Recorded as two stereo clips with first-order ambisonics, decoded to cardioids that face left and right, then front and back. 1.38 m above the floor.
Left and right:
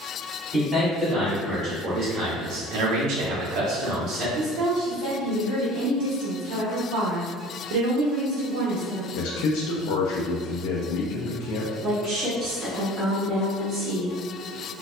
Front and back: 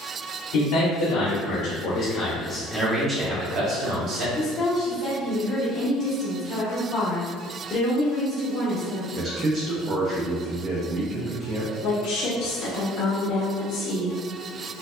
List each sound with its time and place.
0.5 s a man speaking: 10° right, 1.7 m; by 4.2 s 140° right, 1.6 m
4.3 s a woman speaking: 65° right, 0.8 m
9.1 s a man speaking: 115° left, 0.6 m
11.8 s a woman speaking: 20° right, 0.9 m